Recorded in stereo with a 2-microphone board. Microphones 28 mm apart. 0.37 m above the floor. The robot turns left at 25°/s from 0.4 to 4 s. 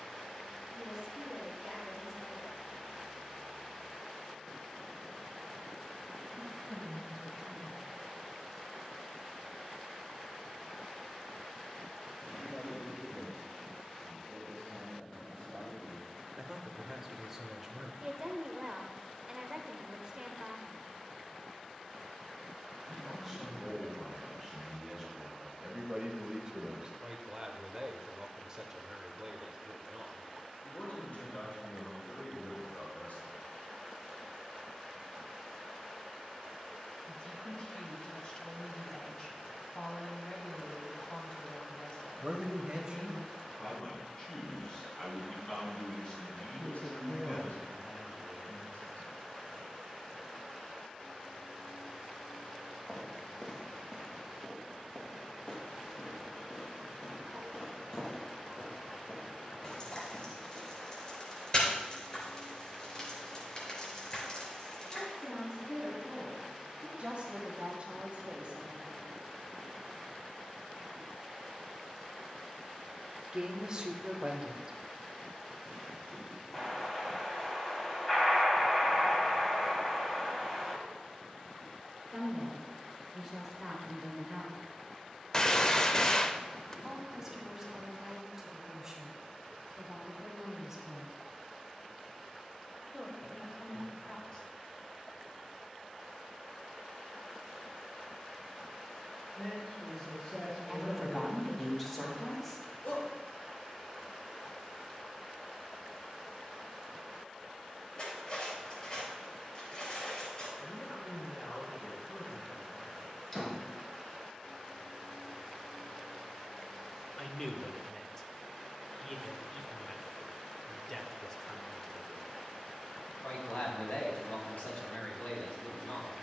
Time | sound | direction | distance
0.7 | a woman speaking | 145° right | 3.5 m
6.4 | a woman speaking | 20° left (ahead or behind) | 2.5 m
12.3 | a man speaking | 65° left (ahead or behind) | 4.5 m
16.4 | a man speaking | 10° right (ahead or behind) | 0.8 m
18.0 | a woman speaking | 25° right (ahead or behind) | 0.9 m
22.9 | a man speaking | 10° left (ahead or behind) | 3.5 m
25.6 | a man speaking | 30° right (ahead or behind) | 1.3 m
27.0 | a man speaking | 25° right (ahead or behind) | 0.8 m
30.6 | a man speaking | 60° left (ahead or behind) | 4 m
37.1 | a woman speaking | 30° left (ahead or behind) | 1.8 m
42.2 | a man speaking | 35° right (ahead or behind) | 1.7 m
43.6 | a man speaking | 30° left (ahead or behind) | 3 m
46.5 | a man speaking | 75° left (ahead or behind) | 3.5 m
52.9 | footsteps | 10° left (ahead or behind) | 3 m
59.6 | frying | 35° left (ahead or behind) | 3.5 m
64.9 | a woman speaking | 35° left (ahead or behind) | 3 m
67.0 | a woman speaking | 45° right (ahead or behind) | 2 m
73.3 | a woman speaking | 30° right (ahead or behind) | 1.0 m
76.5 | an explosion | 15° left (ahead or behind) | 2 m
82.1 | a woman speaking | centre (ahead or behind) | 1.3 m
85.3 | a gunshot | 25° left (ahead or behind) | 0.6 m
86.8 | a woman speaking | 20° right (ahead or behind) | 2 m
92.9 | a woman speaking | 30° left (ahead or behind) | 2 m
99.4 | a man speaking | 10° left (ahead or behind) | 4.5 m
100.7 | a woman speaking | 10° left (ahead or behind) | 2 m
102.8 | a shout | 50° left (ahead or behind) | 2.5 m
108.0 | cutlery clinking | 35° left (ahead or behind) | 4 m
110.6 | a man speaking | 65° left (ahead or behind) | 3 m
113.3 | a door slam | 15° left (ahead or behind) | 3 m
117.2 | a man speaking | 20° left (ahead or behind) | 0.8 m
123.2 | a man speaking | 65° left (ahead or behind) | 3 m